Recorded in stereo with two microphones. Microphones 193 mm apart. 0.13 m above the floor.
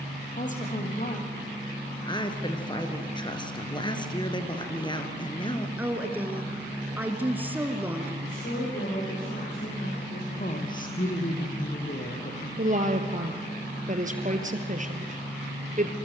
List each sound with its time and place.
0.4 s a woman speaking: 40° left (ahead or behind), 4 m
2.1 s a woman speaking: 25° left (ahead or behind), 2.5 m
5.8 s a woman speaking: 10° right (ahead or behind), 2 m
8.2 s a woman speaking: 65° left (ahead or behind), 9 m
10.4 s a woman speaking: 45° left (ahead or behind), 4 m
12.6 s a woman speaking: 40° right (ahead or behind), 2 m